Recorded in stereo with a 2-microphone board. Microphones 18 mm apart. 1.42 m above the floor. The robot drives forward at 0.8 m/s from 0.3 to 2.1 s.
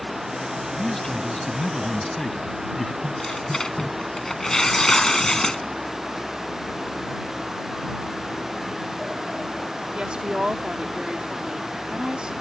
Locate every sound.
0.8 s a man speaking: 25° left (ahead or behind)
3.0 s tearing paper: 25° left (ahead or behind)
9.9 s a woman speaking: 60° right (ahead or behind)